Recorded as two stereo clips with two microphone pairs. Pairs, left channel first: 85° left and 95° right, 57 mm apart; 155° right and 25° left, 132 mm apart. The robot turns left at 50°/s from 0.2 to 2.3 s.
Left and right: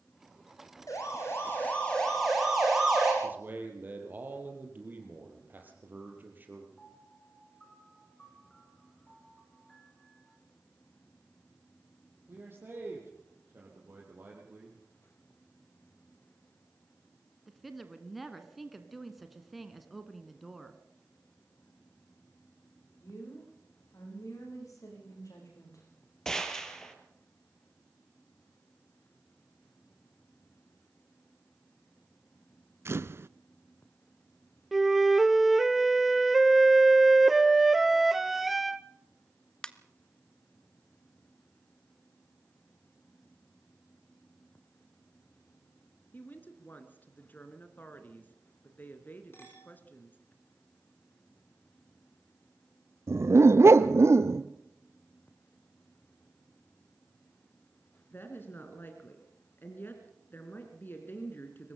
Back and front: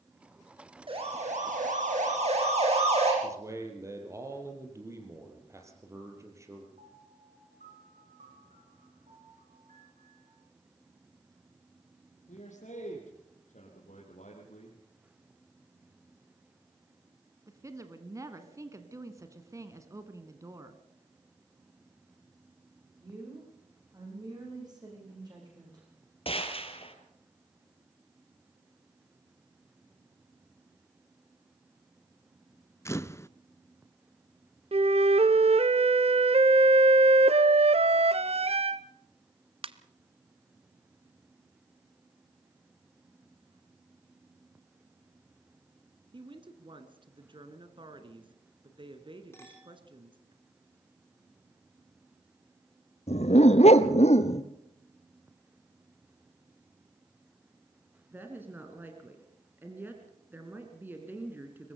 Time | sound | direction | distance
0.9 | a siren | 70° left | 5.5 m
3.2 | a man speaking | 40° right | 4.5 m
6.8 | a piano | 10° left | 8.5 m
12.3 | a man speaking | 140° right | 4 m
17.5 | a woman speaking | 10° right | 1.4 m
23.0 | a woman speaking | 80° left | 10 m
26.2 | a gunshot | 165° left | 2 m
32.9 | a camera shutter | 90° right | 0.5 m
34.7 | a flute | 10° right | 0.7 m
39.6 | a ringtone | 10° left | 0.9 m
46.1 | a woman speaking | 45° left | 2 m
49.3 | a clink | 135° left | 6 m
53.1 | a dog barking | 125° right | 1.0 m
58.1 | a woman speaking | 85° left | 1.9 m